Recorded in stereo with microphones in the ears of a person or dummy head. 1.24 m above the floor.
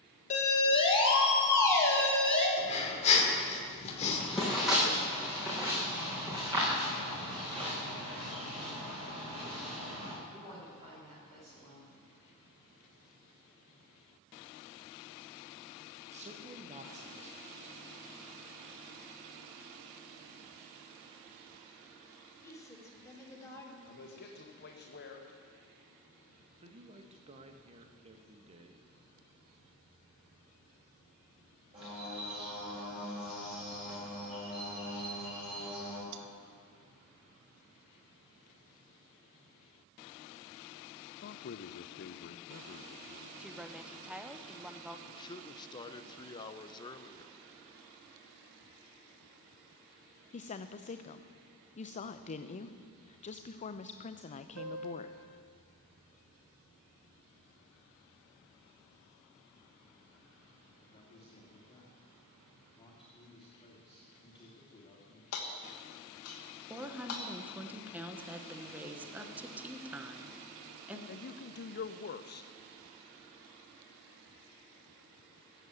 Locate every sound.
0.3 s a siren: 40° left (ahead or behind), 5.5 m; by 2.5 s 5° left (ahead or behind), 6 m
2.6 s breathing: 35° left (ahead or behind), 2.5 m
4.0 s footsteps: 5° left (ahead or behind), 3 m; by 10.1 s 30° right (ahead or behind), 8 m
10.2 s a woman speaking: 30° right (ahead or behind), 6 m
16.1 s a man speaking: 30° right (ahead or behind), 0.9 m
22.4 s a woman speaking: 15° left (ahead or behind), 3 m
23.9 s a man speaking: 55° left (ahead or behind), 2.0 m
26.6 s a man speaking: 30° right (ahead or behind), 1.2 m
31.7 s a bird: 25° right (ahead or behind), 8 m
36.1 s cutlery clinking: 55° right (ahead or behind), 0.5 m
41.2 s a man speaking: 50° left (ahead or behind), 0.6 m
43.4 s a woman speaking: 5° right (ahead or behind), 0.7 m
45.1 s a man speaking: 25° left (ahead or behind), 0.8 m
50.3 s a woman speaking: 35° left (ahead or behind), 0.8 m
54.6 s a piano: 65° right (ahead or behind), 1.3 m
60.9 s a man speaking: 30° left (ahead or behind), 2.5 m
65.3 s hammering: 85° left, 2.5 m
66.7 s a woman speaking: 5° right (ahead or behind), 1.1 m
71.1 s a woman speaking: 50° left (ahead or behind), 0.7 m